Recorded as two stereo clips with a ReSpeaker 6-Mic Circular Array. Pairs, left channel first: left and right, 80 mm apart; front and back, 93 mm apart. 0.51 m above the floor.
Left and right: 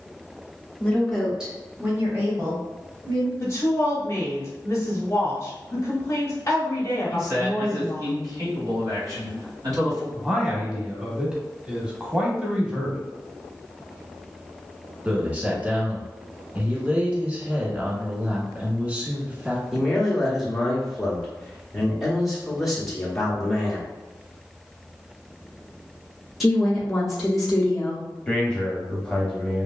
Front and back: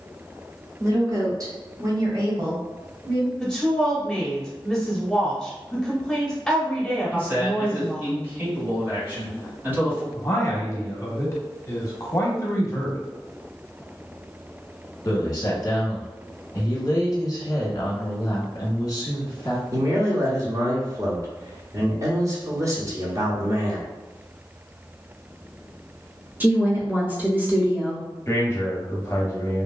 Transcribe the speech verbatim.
Little Goat, when you're able. The two old maids, Missus Walsh, who complains every day about the noise as if incapable of action until the... My idea of it is quite the reverse. Lily sat down, and he laid his head on her lap and was soon fat. He merely let his mind float in an endless felicity about the man. She went at once to the studio. Stranger, replied Jermaine.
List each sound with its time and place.
0.8 s a woman speaking: 150° left, 0.9 m; by 3.3 s 125° right, 1.7 m
3.4 s a woman speaking: 75° left, 0.9 m
7.1 s a man speaking: 115° right, 1.9 m
10.1 s a man speaking: 20° right, 0.9 m
15.1 s a man speaking: 30° right, 1.1 m
19.7 s a man speaking: straight behind, 0.9 m
26.4 s a woman speaking: 175° right, 0.8 m
28.3 s a man speaking: 20° left, 0.7 m